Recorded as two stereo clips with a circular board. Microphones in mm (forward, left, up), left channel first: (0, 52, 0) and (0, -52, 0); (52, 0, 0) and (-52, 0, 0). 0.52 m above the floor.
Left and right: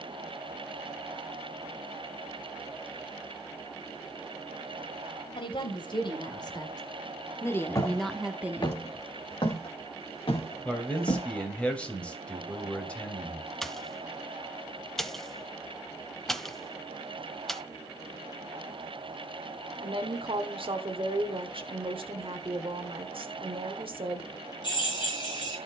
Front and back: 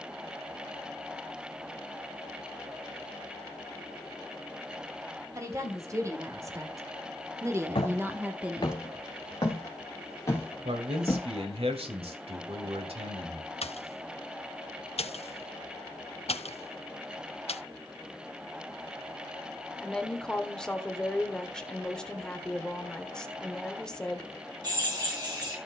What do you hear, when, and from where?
5.3 s a woman speaking: 120° left, 3 m; by 8.8 s 105° right, 1.3 m
7.8 s footsteps: 35° left, 2.5 m; by 11.3 s 65° left, 4 m
10.7 s a man speaking: 170° left, 2.5 m
13.6 s a pop: 5° left, 0.6 m
19.8 s a woman speaking: 80° right, 1.3 m
24.6 s a drill: 130° left, 5.5 m